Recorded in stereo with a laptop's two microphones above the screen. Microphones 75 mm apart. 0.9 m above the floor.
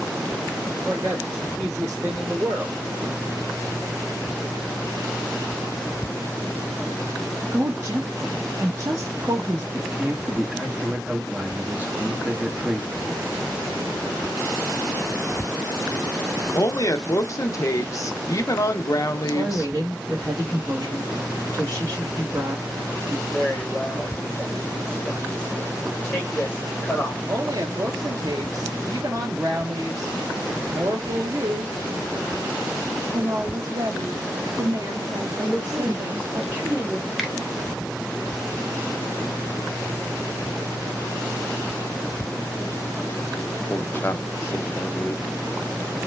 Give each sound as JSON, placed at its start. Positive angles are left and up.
{"t": 0.8, "sound": "a man speaking", "side_deg": -30, "distance_m": 1.9}
{"t": 7.5, "sound": "a woman speaking", "side_deg": -35, "distance_m": 0.7}
{"t": 9.7, "sound": "a man speaking", "side_deg": -20, "distance_m": 1.1}
{"t": 16.6, "sound": "a woman speaking", "side_deg": 45, "distance_m": 0.6}
{"t": 19.3, "sound": "a woman speaking", "side_deg": -40, "distance_m": 1.7}
{"t": 23.3, "sound": "a man speaking", "side_deg": 10, "distance_m": 1.1}
{"t": 27.3, "sound": "a woman speaking", "side_deg": -50, "distance_m": 0.5}
{"t": 33.1, "sound": "a woman speaking", "side_deg": -60, "distance_m": 0.5}
{"t": 35.4, "sound": "a woman speaking", "side_deg": -20, "distance_m": 1.9}
{"t": 37.2, "sound": "a finger snap", "side_deg": 5, "distance_m": 1.1}
{"t": 43.7, "sound": "a man speaking", "side_deg": 30, "distance_m": 0.5}